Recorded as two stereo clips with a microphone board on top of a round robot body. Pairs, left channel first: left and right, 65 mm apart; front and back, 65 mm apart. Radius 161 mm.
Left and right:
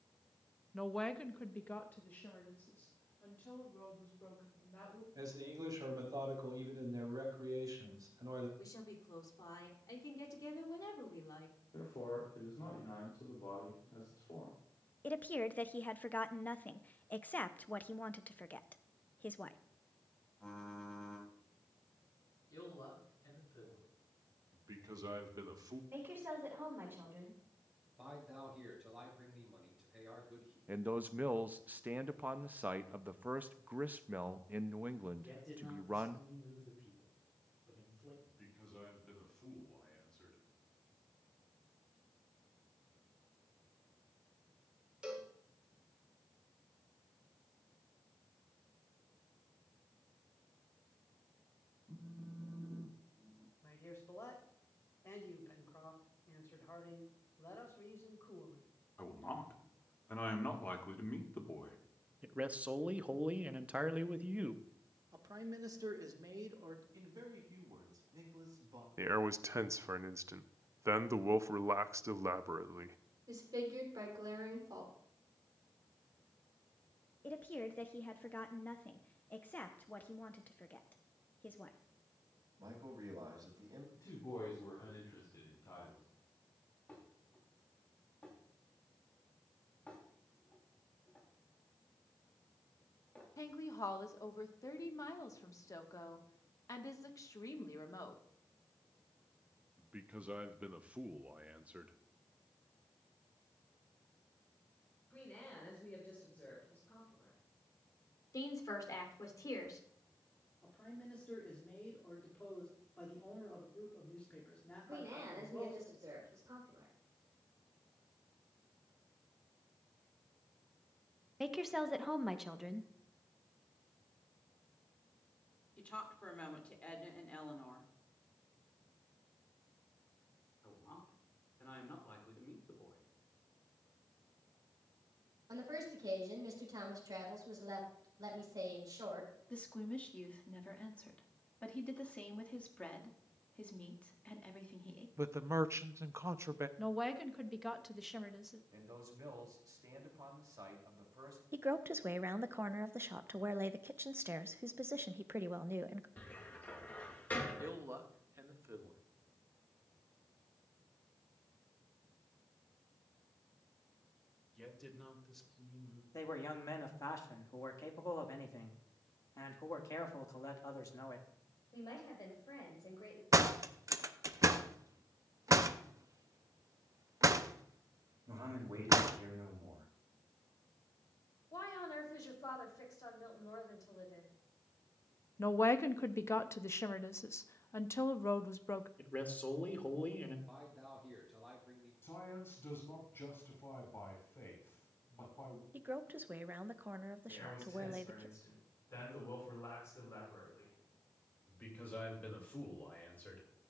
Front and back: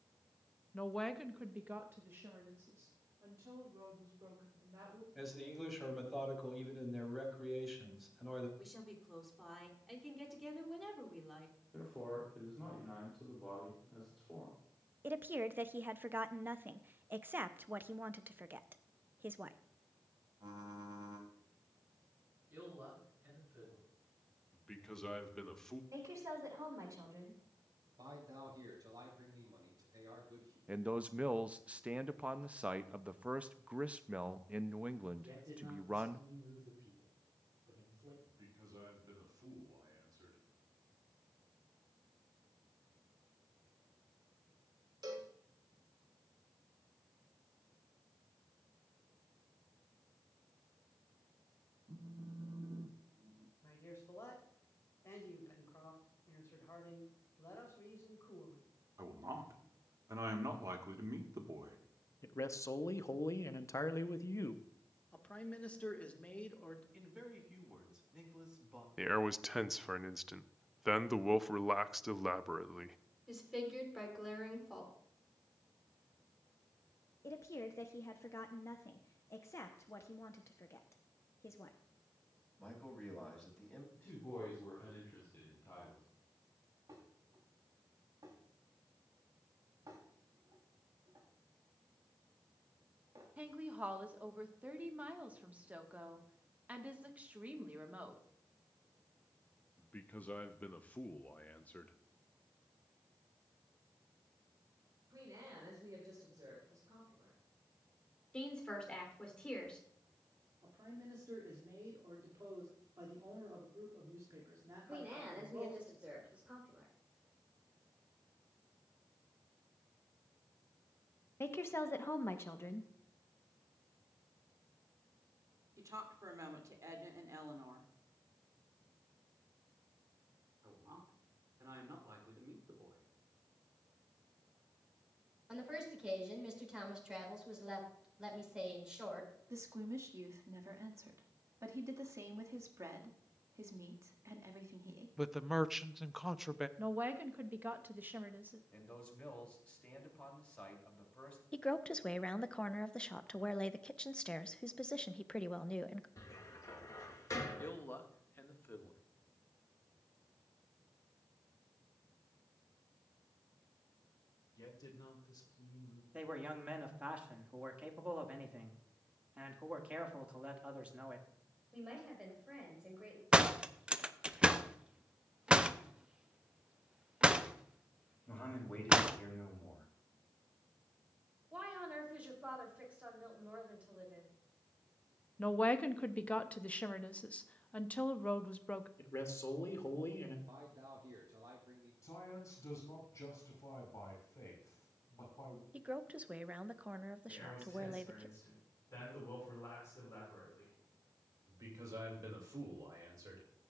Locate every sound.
0.7 s a woman speaking: 5° right, 0.9 m; by 5.0 s 145° left, 4 m
5.2 s a man speaking: 90° right, 4 m
8.6 s a woman speaking: 90° left, 2.5 m
11.7 s a man speaking: 90° left, 2.5 m
15.0 s a woman speaking: 140° left, 0.8 m
20.4 s typing on a keyboard: 170° left, 1.9 m
22.5 s a man speaking: 115° left, 7.5 m
24.5 s a man speaking: 80° right, 1.6 m
25.9 s a woman speaking: 150° right, 7 m
28.0 s a man speaking: 170° right, 5.5 m
30.7 s a man speaking: 125° right, 0.6 m
35.2 s a man speaking: straight behind, 3.5 m
38.2 s a man speaking: 170° left, 5 m
45.0 s a cowbell: 165° right, 1.9 m
51.9 s a phone buzzing: 160° right, 0.9 m
53.6 s a man speaking: 45° left, 4 m
59.0 s a man speaking: 150° left, 1.6 m
62.2 s a man speaking: 25° right, 0.9 m
65.1 s a man speaking: 70° right, 1.6 m
66.9 s a man speaking: 100° right, 5 m
69.0 s a man speaking: 95° right, 0.7 m
73.3 s a woman speaking: 95° right, 3.5 m
77.2 s a woman speaking: 30° left, 0.9 m
82.6 s a man speaking: 90° right, 6 m
83.9 s a man speaking: 60° left, 5 m
86.9 s dishes clattering: 160° left, 3.5 m
93.4 s a woman speaking: 115° left, 1.4 m
99.8 s a man speaking: 40° right, 0.8 m
105.1 s a woman speaking: 155° left, 4.5 m
108.3 s a woman speaking: 75° left, 2.5 m
110.6 s a man speaking: 155° left, 2.5 m
114.9 s a woman speaking: 115° right, 3 m
121.4 s a woman speaking: 5° right, 1.0 m
125.8 s a woman speaking: 160° left, 2.5 m
130.6 s a man speaking: 145° left, 3 m
135.5 s a woman speaking: 100° right, 5 m
139.5 s a woman speaking: 155° left, 1.7 m
145.2 s a man speaking: 95° right, 0.7 m
146.8 s a woman speaking: 175° right, 1.1 m
148.7 s a man speaking: 70° right, 3 m
151.5 s a woman speaking: 70° right, 0.9 m
156.2 s a cupboard door: 30° left, 1.7 m
157.6 s a man speaking: 50° right, 1.6 m
164.5 s a man speaking: 5° left, 2.5 m
166.1 s a man speaking: 115° left, 1.8 m
171.7 s a woman speaking: 105° left, 5 m
173.3 s a door slam: 110° right, 0.7 m
178.3 s a man speaking: 70° right, 4.5 m
181.5 s a woman speaking: 110° left, 3 m
185.4 s a woman speaking: 60° left, 0.7 m
189.0 s a man speaking: 30° left, 2 m
190.5 s a man speaking: 175° right, 1.8 m
192.0 s a man speaking: 40° left, 5.5 m
195.7 s a woman speaking: 125° right, 0.9 m
197.3 s a man speaking: 55° left, 7 m
201.5 s a man speaking: 155° left, 2.5 m